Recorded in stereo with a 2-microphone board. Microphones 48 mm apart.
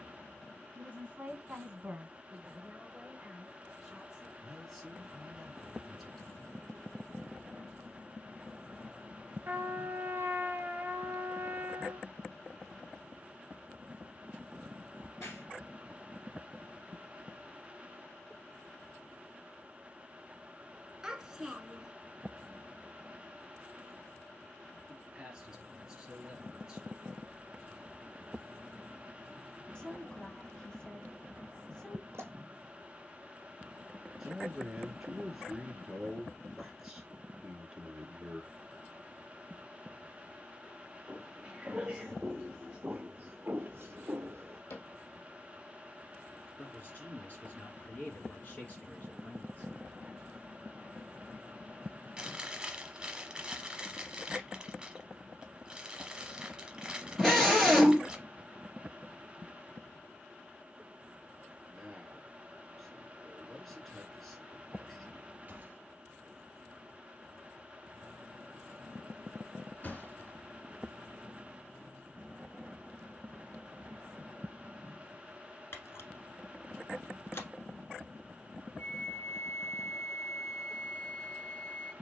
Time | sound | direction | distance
0.8 | a woman speaking | 35° right (ahead or behind) | 1.3 m
2.3 | a woman speaking | 10° right (ahead or behind) | 3 m
4.4 | a man speaking | 5° left (ahead or behind) | 1.7 m
9.4 | a trumpet | 45° right (ahead or behind) | 1.3 m
15.0 | a crack | 70° left (ahead or behind) | 2 m
21.0 | a child speaking | 10° right (ahead or behind) | 1.1 m
24.9 | a man speaking | 10° right (ahead or behind) | 2.5 m
29.8 | a woman speaking | 20° left (ahead or behind) | 1.6 m
32.1 | a pop | 65° right (ahead or behind) | 1.4 m
34.1 | a man speaking | 10° right (ahead or behind) | 2 m
41.1 | footsteps | 5° right (ahead or behind) | 2.5 m
44.7 | a cupboard door | 60° left (ahead or behind) | 1.6 m
46.6 | a man speaking | 40° left (ahead or behind) | 2.5 m
52.2 | chewing | 20° right (ahead or behind) | 0.9 m
57.2 | a scream | 5° left (ahead or behind) | 2.5 m
61.7 | a man speaking | 5° left (ahead or behind) | 2.5 m
65.5 | a gunshot | 35° right (ahead or behind) | 1.2 m
69.8 | a thud | 40° left (ahead or behind) | 1.0 m
75.7 | a camera shutter | 60° left (ahead or behind) | 0.9 m
78.8 | a flute | 55° left (ahead or behind) | 3.5 m